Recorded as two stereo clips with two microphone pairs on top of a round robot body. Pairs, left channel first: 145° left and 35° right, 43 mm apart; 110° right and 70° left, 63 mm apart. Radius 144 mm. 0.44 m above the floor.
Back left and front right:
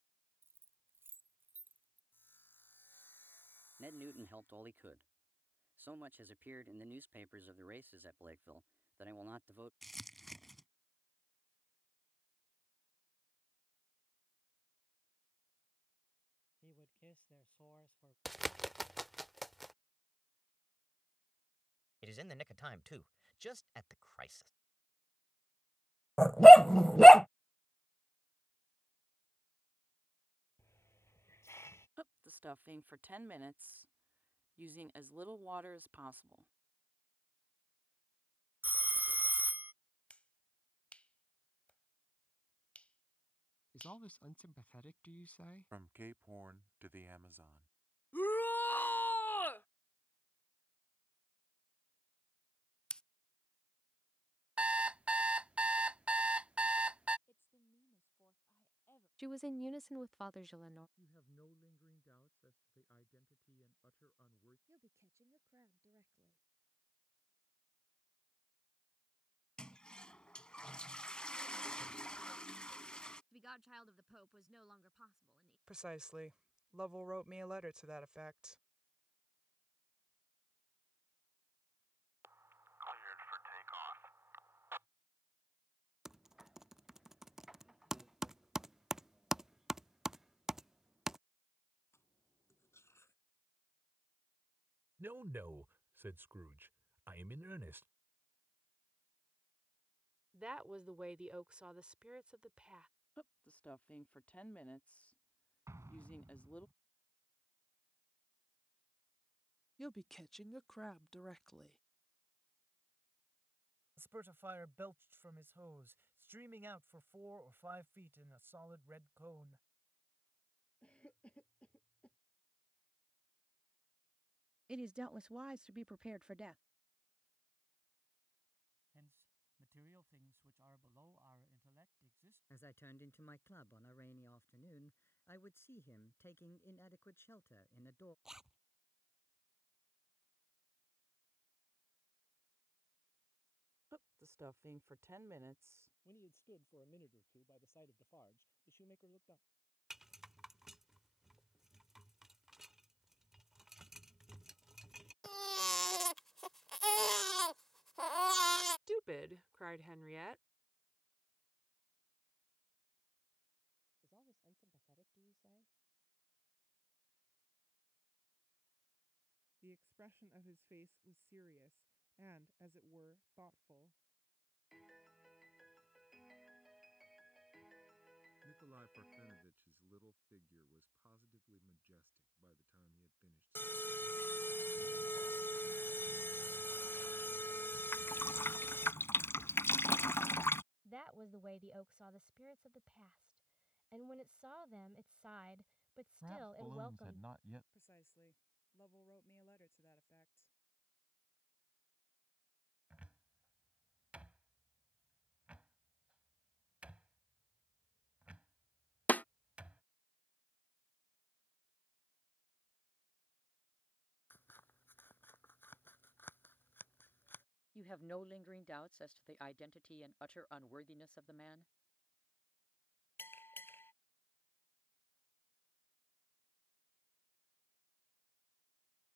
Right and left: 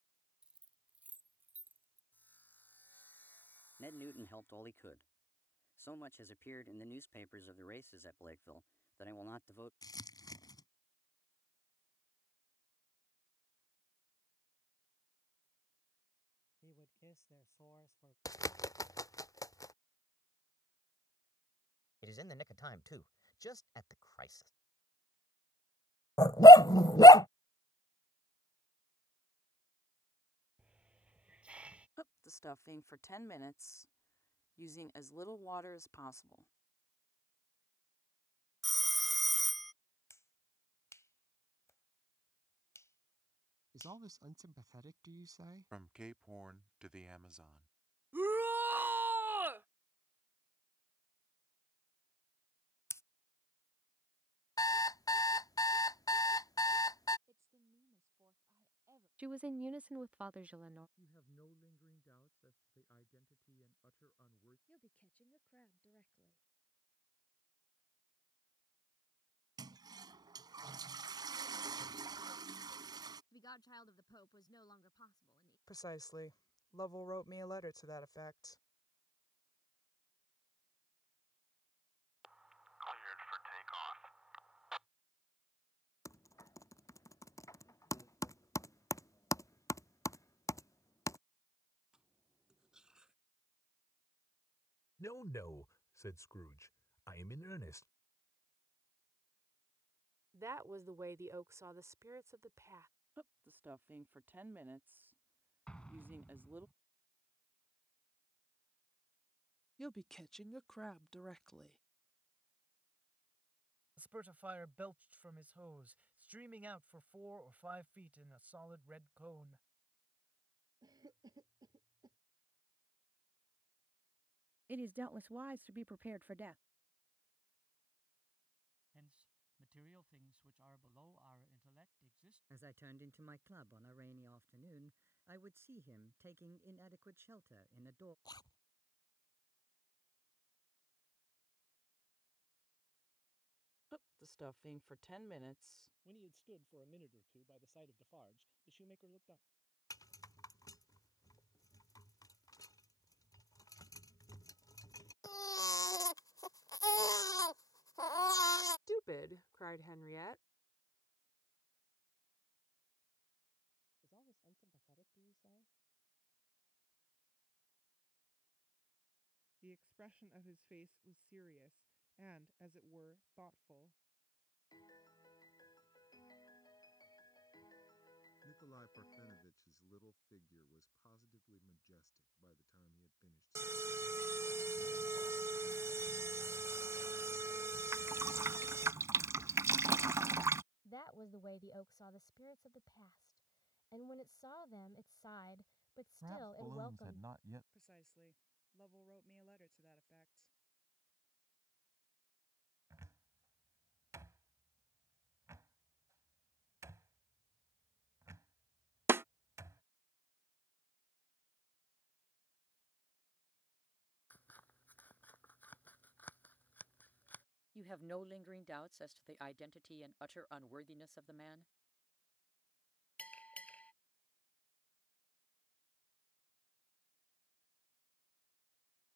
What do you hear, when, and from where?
0.4 s keys jangling: 10° right; by 2.0 s 10° left
2.1 s sawing: 175° right
3.8 s a man speaking: 75° right
9.8 s crumpling: 130° right
16.6 s a man speaking: 155° right
18.2 s a bird: 135° right
22.0 s a man speaking: 130° right
26.2 s a dog barking: 135° right
30.6 s a hiss: 140° left
32.0 s a woman speaking: 85° right
38.6 s a phone ringing: 20° right
40.1 s a finger snap: 155° right
43.7 s a man speaking: 90° left
45.7 s a man speaking: 5° right
48.1 s a shout: 120° left
52.9 s scissors: 155° right
54.6 s an alarm clock: 105° right
57.3 s a woman speaking: 110° left
59.2 s a woman speaking: 95° left
61.0 s a woman speaking: 170° right
64.7 s a woman speaking: 45° right
69.6 s a toilet flushing: 70° left
73.3 s a woman speaking: 120° right
75.7 s a woman speaking: 110° right
82.2 s a man speaking: 10° right
86.0 s typing on a keyboard: 125° right
91.9 s cutlery clinking: 145° left
95.0 s a man speaking: 75° right
100.3 s a woman speaking: 35° left
103.2 s a woman speaking: 115° left
105.7 s an explosion: 35° right
109.8 s a woman speaking: 170° left
114.0 s a man speaking: straight ahead
120.8 s a cough: 80° left
124.7 s a woman speaking: 35° left
128.9 s a man speaking: 5° right
132.5 s a man speaking: 120° left
138.2 s a zipper: 115° right
143.9 s a woman speaking: 30° right
146.1 s a man speaking: 160° left
149.9 s a rattle: 120° right
155.2 s a baby crying: 135° right
158.9 s a woman speaking: 120° right
164.0 s a man speaking: 130° right
169.6 s a woman speaking: 5° right
174.7 s a piano: 120° right
178.4 s a man speaking: 80° right
183.6 s an alarm: 110° left
187.9 s dripping: 115° left
190.8 s a woman speaking: 105° right
196.2 s a man speaking: 30° left
197.7 s a woman speaking: 165° left
202.9 s a cupboard door: 25° left
209.1 s a snare drum: 110° left
214.3 s scissors: 175° right
217.8 s a woman speaking: 160° left
223.2 s a bell: 175° left